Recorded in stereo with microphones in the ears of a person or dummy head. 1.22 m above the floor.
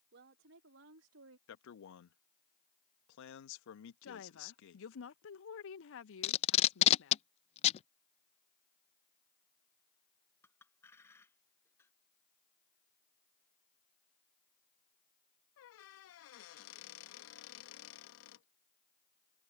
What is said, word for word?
Well, to make a long story... Chapter one. Plans for Mitya's Diva, escape. You've not been hoarding, have you? asked Miss Matt.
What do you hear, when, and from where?
0.1 s a woman speaking: 60° right (ahead or behind); by 1.4 s 80° right
1.5 s a man speaking: 65° left (ahead or behind)
4.0 s a woman speaking: 60° left (ahead or behind)
6.2 s tape being pulled: 40° left (ahead or behind)
10.4 s a clink: 15° left (ahead or behind)
15.6 s a squeak: 75° left (ahead or behind)